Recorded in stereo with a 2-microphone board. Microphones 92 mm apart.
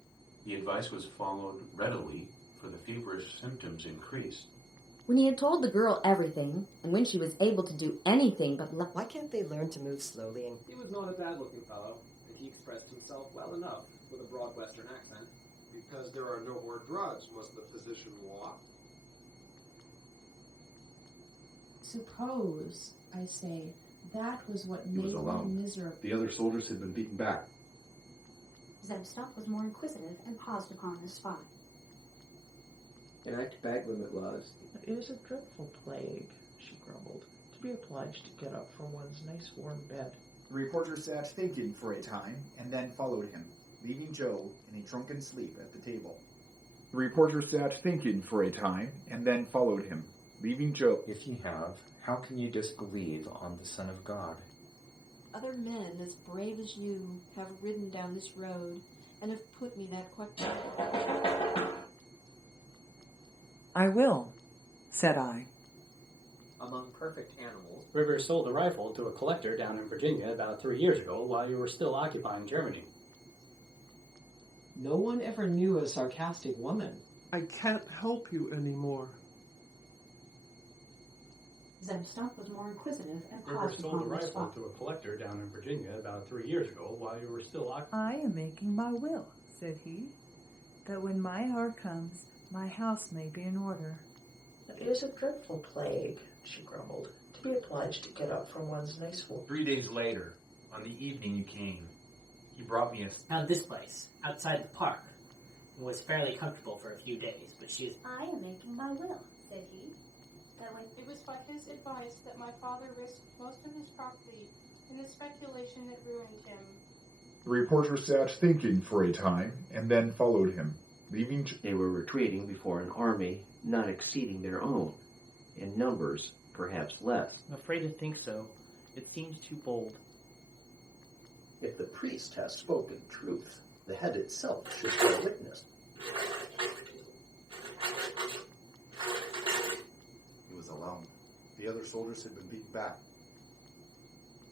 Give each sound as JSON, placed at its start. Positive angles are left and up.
{"t": 0.5, "sound": "a man speaking", "side_deg": 55, "distance_m": 2.0}
{"t": 5.1, "sound": "a woman speaking", "side_deg": 50, "distance_m": 0.6}
{"t": 8.9, "sound": "a man speaking", "side_deg": 0, "distance_m": 0.7}
{"t": 10.7, "sound": "a man speaking", "side_deg": 30, "distance_m": 1.3}
{"t": 15.7, "sound": "a man speaking", "side_deg": -75, "distance_m": 2.5}
{"t": 21.8, "sound": "a woman speaking", "side_deg": -55, "distance_m": 3.5}
{"t": 24.9, "sound": "a man speaking", "side_deg": 10, "distance_m": 1.3}
{"t": 28.8, "sound": "a woman speaking", "side_deg": 40, "distance_m": 1.6}
{"t": 33.2, "sound": "a man speaking", "side_deg": 65, "distance_m": 0.8}
{"t": 34.7, "sound": "a woman speaking", "side_deg": -10, "distance_m": 0.7}
{"t": 40.5, "sound": "a man speaking", "side_deg": -40, "distance_m": 1.2}
{"t": 46.9, "sound": "a man speaking", "side_deg": -20, "distance_m": 0.6}
{"t": 51.1, "sound": "a man speaking", "side_deg": 60, "distance_m": 1.0}
{"t": 55.3, "sound": "a woman speaking", "side_deg": 60, "distance_m": 0.9}
{"t": 60.4, "sound": "knocking", "side_deg": 85, "distance_m": 1.3}
{"t": 63.8, "sound": "a woman speaking", "side_deg": 25, "distance_m": 0.5}
{"t": 66.6, "sound": "a man speaking", "side_deg": 50, "distance_m": 1.5}
{"t": 67.9, "sound": "a man speaking", "side_deg": -75, "distance_m": 1.0}
{"t": 74.8, "sound": "a woman speaking", "side_deg": 10, "distance_m": 1.0}
{"t": 77.3, "sound": "a woman speaking", "side_deg": 35, "distance_m": 0.6}
{"t": 81.8, "sound": "a woman speaking", "side_deg": -55, "distance_m": 1.9}
{"t": 83.5, "sound": "a man speaking", "side_deg": 10, "distance_m": 1.4}
{"t": 87.9, "sound": "a woman speaking", "side_deg": 25, "distance_m": 0.7}
{"t": 94.7, "sound": "a woman speaking", "side_deg": 60, "distance_m": 2.0}
{"t": 99.5, "sound": "a man speaking", "side_deg": -15, "distance_m": 2.0}
{"t": 103.3, "sound": "a man speaking", "side_deg": -35, "distance_m": 3.0}
{"t": 108.0, "sound": "a woman speaking", "side_deg": -60, "distance_m": 2.0}
{"t": 111.0, "sound": "a woman speaking", "side_deg": 55, "distance_m": 2.0}
{"t": 117.5, "sound": "a man speaking", "side_deg": -10, "distance_m": 0.8}
{"t": 121.6, "sound": "a man speaking", "side_deg": 15, "distance_m": 1.1}
{"t": 127.5, "sound": "a man speaking", "side_deg": 15, "distance_m": 0.6}
{"t": 131.6, "sound": "a man speaking", "side_deg": -45, "distance_m": 1.9}
{"t": 134.7, "sound": "cutlery clinking", "side_deg": -75, "distance_m": 3.0}
{"t": 140.5, "sound": "a man speaking", "side_deg": 45, "distance_m": 1.3}